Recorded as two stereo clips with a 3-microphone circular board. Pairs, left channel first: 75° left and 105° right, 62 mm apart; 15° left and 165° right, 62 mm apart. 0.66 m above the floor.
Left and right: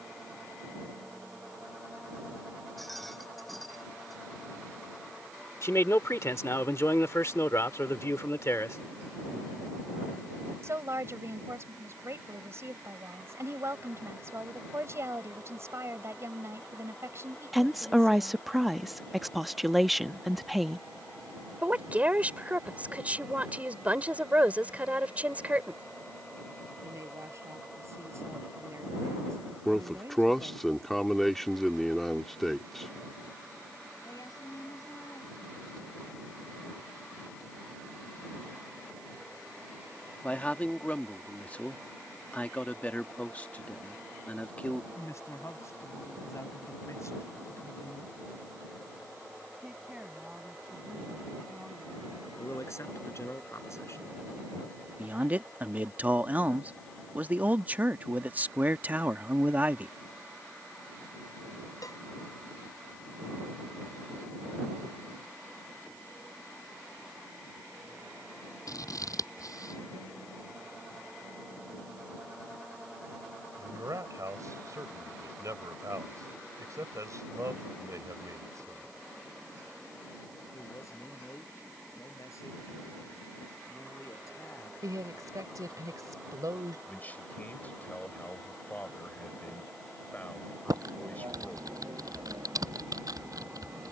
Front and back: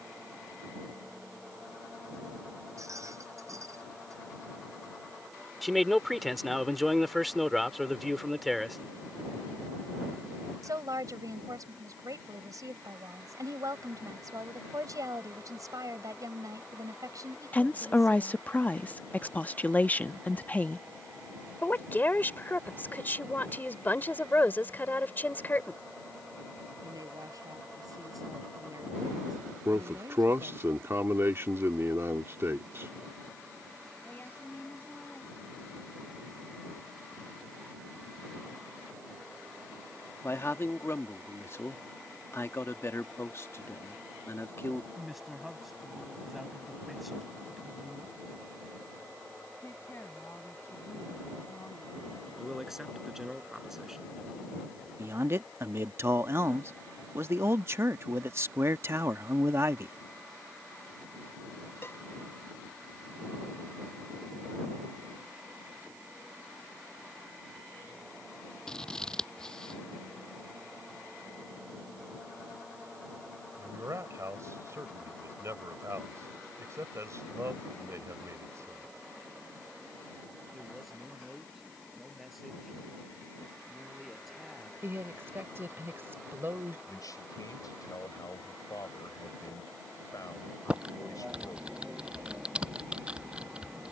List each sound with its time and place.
2.8 s a rattle: 160° left
5.6 s a man speaking: 105° left
10.6 s a woman speaking: 145° right
17.5 s a woman speaking: 25° right
21.6 s a woman speaking: 45° right
26.8 s a woman speaking: 150° right
29.6 s a man speaking: 160° left
34.0 s a woman speaking: 75° left
40.2 s a man speaking: 20° left
45.0 s a woman speaking: 105° left
49.6 s a woman speaking: 30° right
52.4 s a man speaking: 110° left
55.0 s a man speaking: 155° right
61.8 s a cowbell: 65° left
68.7 s scissors: 95° left
73.6 s a man speaking: 130° right
80.5 s a man speaking: 105° left
84.8 s a woman speaking: 115° right
86.9 s a man speaking: 10° left
90.7 s typing on a keyboard: 95° right